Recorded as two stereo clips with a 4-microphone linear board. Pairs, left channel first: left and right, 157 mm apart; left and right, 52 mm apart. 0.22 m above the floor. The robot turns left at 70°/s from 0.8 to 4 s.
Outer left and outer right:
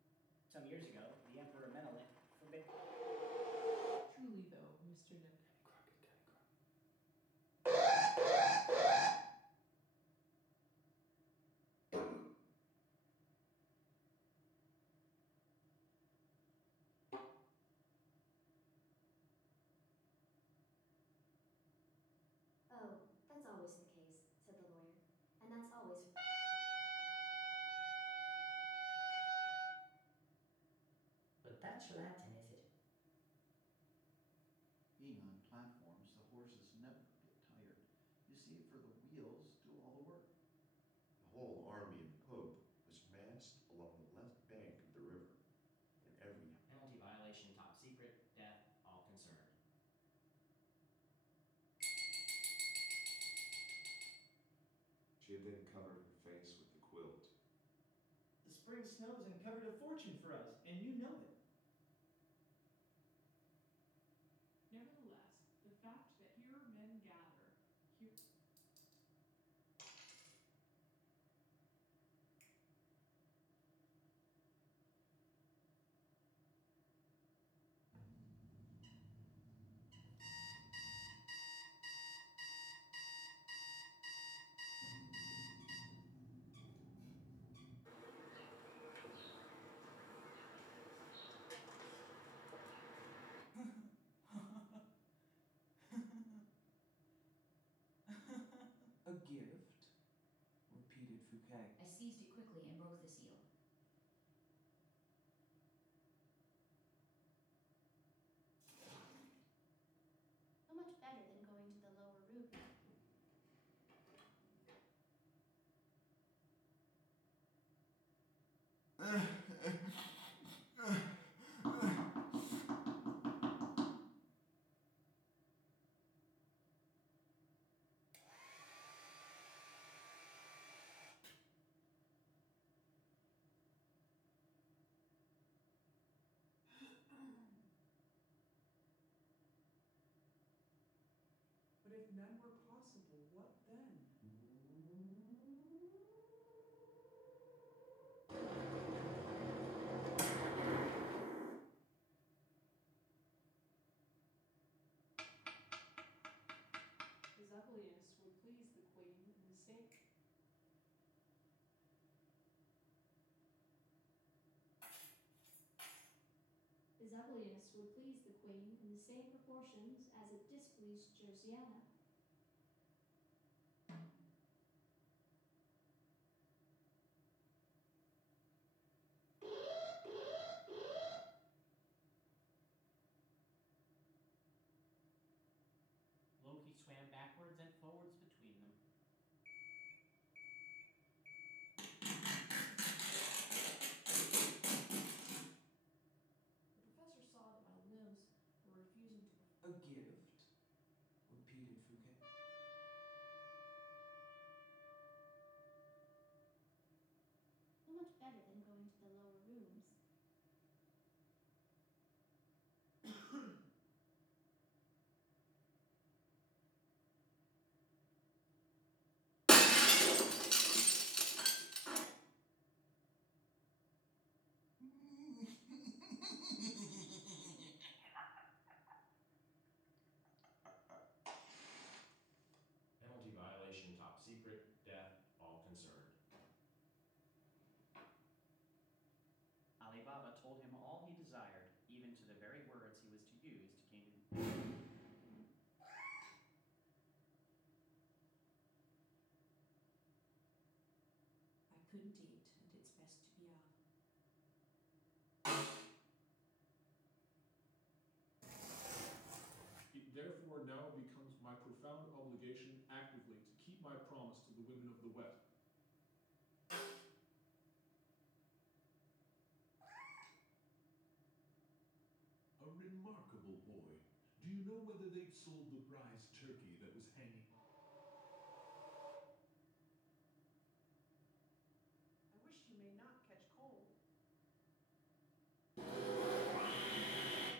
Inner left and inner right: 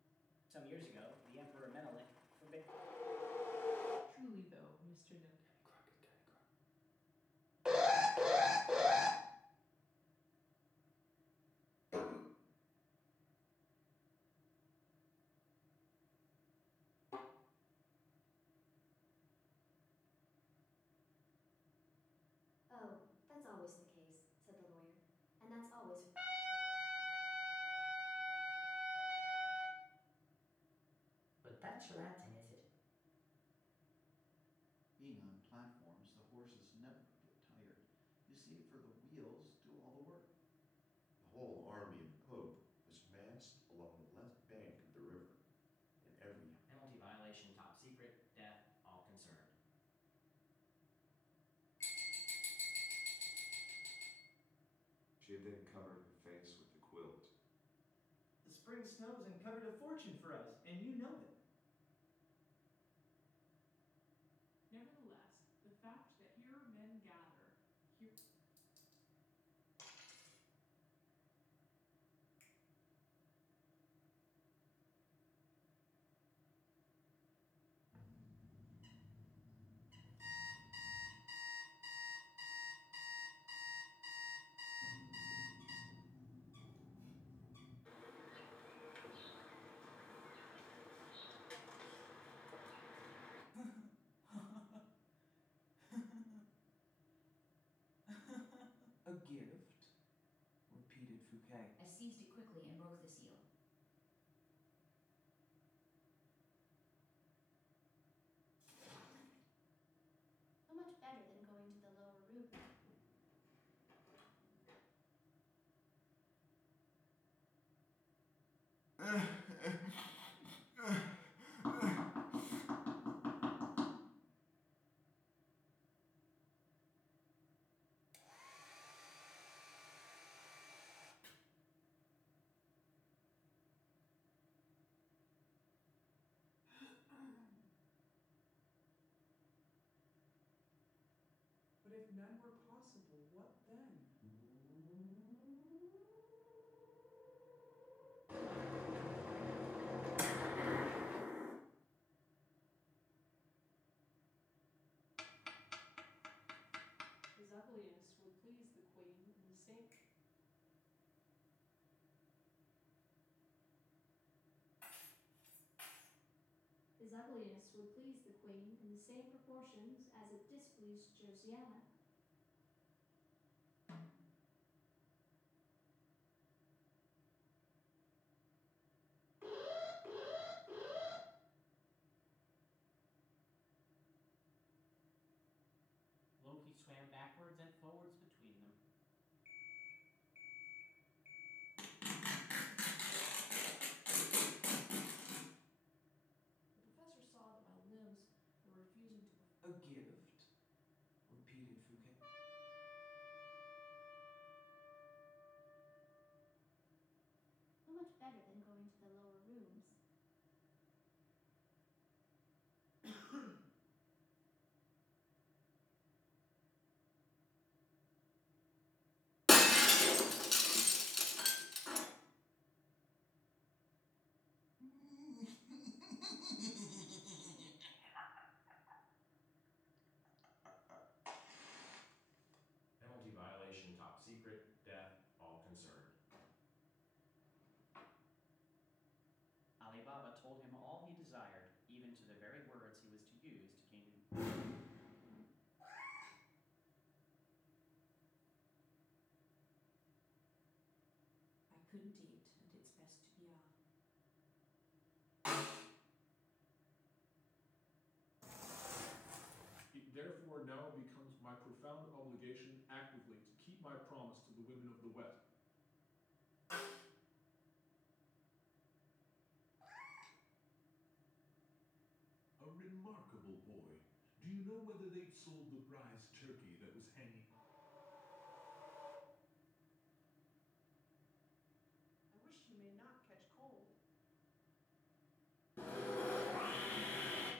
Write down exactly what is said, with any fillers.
Some years ago, the Emperor Menelik forbid. Truly, though, Mister Nook. Oh, that's always the case, said the lawyer. And that's always... But that's Latin, is it? Being on platforms, the horses never get tired. You see, for the wheels do all the work. The whole army of the Pope was massed along the left bank of the river. And every... Penalty violation, top secret, death, all concerned. She had then covered her face with the quilt. The spring snows uncovered a fortune for us, and you know it. Nevertheless, the fact that here men gather, here... A gift? Repeated Fouquet. I seized it quickly and broke the seal. So much better than going to the lower room. But if none were possible, what then? His ugliness would please the Queen and the Saint. His ugliness would please the Queen in the same proportions as it displeased Josiana. Loki swam backwards and forwards between them. Saw that my limbs were refusing to... A gift? Repeated Fouquet. So much better than going to the lower rooms. Violation, top secret, death, all concerned. Ali Baba told him all he desired, even to the very words he was to use to gain him. I couldn't eat, and it's best to be off. It therefore now becomes my profound obligation actively to keep my promise to the women of the West. A remarkable boy. Do you know whether they've sold the prize turkey that was hanging? I wish you may not catch cold.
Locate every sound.
0.5 s a man speaking: 10° right (ahead or behind), 0.9 m
2.7 s a whoosh: 135° left, 0.8 m; by 4.0 s 45° left, 0.8 m
4.1 s a woman speaking: 30° right (ahead or behind), 1.1 m
5.4 s whispering: 15° left (ahead or behind), 1.1 m
7.7 s an alarm: 15° right (ahead or behind), 0.8 m
11.9 s dishes clattering: 65° left (ahead or behind), 2.5 m
17.1 s a thud: 80° left, 2.5 m
22.7 s a woman speaking: 20° left (ahead or behind), 1.4 m
26.1 s a trumpet: 30° right (ahead or behind), 0.7 m
31.4 s a man speaking: 45° right (ahead or behind), 1.6 m
35.0 s a man speaking: 15° right (ahead or behind), 1.7 m
41.2 s a man speaking: centre (ahead or behind), 1.2 m
46.7 s a man speaking: 35° left (ahead or behind), 2.0 m
51.8 s tapping: 80° left, 2.0 m
55.2 s a man speaking: 40° right (ahead or behind), 1.3 m
58.4 s a man speaking: 60° left (ahead or behind), 2.5 m
64.7 s a woman speaking: 60° left (ahead or behind), 2.5 m
68.2 s a clink: 35° right (ahead or behind), 1.3 m
69.8 s a dropped coin: 80° left, 1.9 m
72.4 s a finger snap: 50° left (ahead or behind), 1.5 m
77.9 s a bird: 45° right (ahead or behind), 1.6 m
80.2 s an alarm clock: 65° right (ahead or behind), 1.4 m
84.8 s a bird: 85° left, 2 m
87.8 s a bird: 20° left (ahead or behind), 0.7 m
93.5 s laughter: 5° left (ahead or behind), 1.2 m
99.0 s a woman speaking: 30° left (ahead or behind), 1.1 m
101.8 s a woman speaking: 45° left (ahead or behind), 2 m
108.6 s a splash: 25° right (ahead or behind), 1.7 m
110.7 s a woman speaking: centre (ahead or behind), 1.3 m
112.5 s a sliding door: 70° left (ahead or behind), 1.3 m
119.0 s crying: 35° left (ahead or behind), 0.5 m
121.6 s tapping: 45° left (ahead or behind), 2.5 m
128.1 s a hair dryer: 10° right (ahead or behind), 0.6 m
131.2 s chopping: 40° left (ahead or behind), 0.9 m
136.7 s throat clearing: 45° left (ahead or behind), 2 m
141.8 s a woman speaking: 20° right (ahead or behind), 1.6 m
144.2 s a whoosh: 15° left (ahead or behind), 1.8 m
148.3 s boiling: 35° right (ahead or behind), 1.6 m
150.2 s a gunshot: 50° right (ahead or behind), 1.3 m
155.2 s ticking: 10° left (ahead or behind), 0.5 m
157.4 s a woman speaking: 20° left (ahead or behind), 1.5 m
159.9 s a finger snap: 60° left (ahead or behind), 1.6 m
164.8 s keys jangling: 35° left (ahead or behind), 1.2 m
167.0 s a woman speaking: 60° left (ahead or behind), 2.5 m
173.9 s a snare drum: 55° left (ahead or behind), 1.6 m
179.4 s an alarm: 50° right (ahead or behind), 1.8 m
186.4 s a man speaking: centre (ahead or behind), 1.2 m
189.4 s an alarm clock: 50° right (ahead or behind), 0.9 m
191.8 s tearing paper: 40° left (ahead or behind), 0.9 m
196.8 s a woman speaking: 20° left (ahead or behind), 1.1 m
199.6 s a woman speaking: 30° left (ahead or behind), 1.7 m
202.2 s a trumpet: 80° left, 2 m
207.9 s a woman speaking: 60° left (ahead or behind), 2.5 m
213.0 s a cough: 30° right (ahead or behind), 1.2 m
219.5 s breaking glass: 5° left (ahead or behind), 0.6 m
224.8 s laughter: 10° right (ahead or behind), 1.3 m
231.2 s a crack: 45° right (ahead or behind), 1.0 m
233.0 s a man speaking: 55° left (ahead or behind), 2 m
236.3 s a drawer: 55° left (ahead or behind), 1.3 m
239.8 s a man speaking: 15° left (ahead or behind), 1.0 m
244.3 s an explosion: 75° left (ahead or behind), 2 m
245.8 s a cat meowing: 65° left (ahead or behind), 2 m
251.7 s a woman speaking: 30° left (ahead or behind), 1.9 m
255.4 s a snare drum: 30° right (ahead or behind), 1.6 m
258.4 s footsteps: 75° right (ahead or behind), 0.6 m; by 259.8 s 25° right (ahead or behind), 1.0 m
259.9 s a man speaking: 40° left (ahead or behind), 1.9 m
266.7 s a snare drum: 75° left (ahead or behind), 2.5 m
269.8 s a cat meowing: 15° right (ahead or behind), 0.5 m
272.6 s a man speaking: 40° left (ahead or behind), 2.0 m
277.5 s a whoosh: 60° left (ahead or behind), 2.5 m
282.3 s a woman speaking: 10° left (ahead or behind), 1.2 m
285.8 s sawing: 50° left (ahead or behind), 1.7 m